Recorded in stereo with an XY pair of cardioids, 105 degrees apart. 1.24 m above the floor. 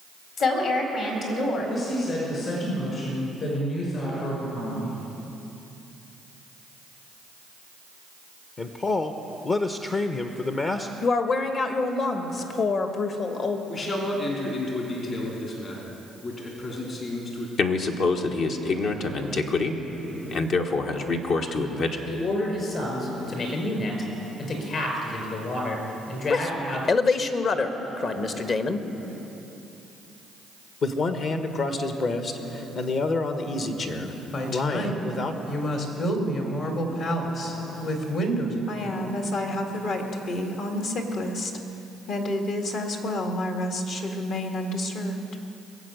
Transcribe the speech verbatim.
So Eric ran to the door. This he said with such emotion that a new thought broke upon me. And Paul, let us train him for the master. You are wearing out your lungs, poor, brutal old... We shall not enter into a detail of this matter, which at present seems to... Can we suppose that he is ignorant of antiquity, and therefore has recourse to invention? He ordered his sons to make a new net, and to cast it into the water, and drag it out... Elevation rudder, cried Mister Damon. With one hand across his breast, and the other on the easy chair, by Ryan, without... You must build me a marble palace. With windows. I am, as I have the right to be, on the sick list, and it is as well my rest should remain undisturbed.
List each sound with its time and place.
0.4 s a woman speaking: 65° left, 4 m
1.7 s a woman speaking: 55° left, 5.5 m
8.6 s a man speaking: 40° left, 0.7 m
11.0 s a woman speaking: 55° left, 1.5 m
13.7 s a man speaking: 50° left, 3 m
17.6 s a man speaking: 70° left, 1.2 m
22.1 s a man speaking: 50° left, 5 m
26.3 s a man speaking: 50° left, 1.1 m
30.8 s a man speaking: 60° left, 1.3 m
34.3 s a woman speaking: 65° left, 3.5 m
38.7 s a woman speaking: 70° left, 1.8 m